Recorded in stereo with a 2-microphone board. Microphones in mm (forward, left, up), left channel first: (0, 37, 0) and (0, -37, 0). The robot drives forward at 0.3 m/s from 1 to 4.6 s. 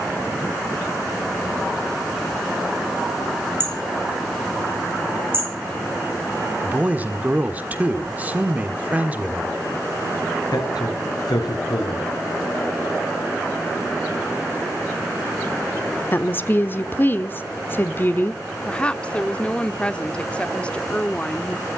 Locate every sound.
3.6 s hammering: 30° right (ahead or behind), 5 m
6.6 s a man speaking: 20° right (ahead or behind), 1.5 m
10.5 s a man speaking: 75° left (ahead or behind), 7 m
16.1 s a woman speaking: 30° left (ahead or behind), 1.0 m
18.6 s a woman speaking: 20° left (ahead or behind), 0.7 m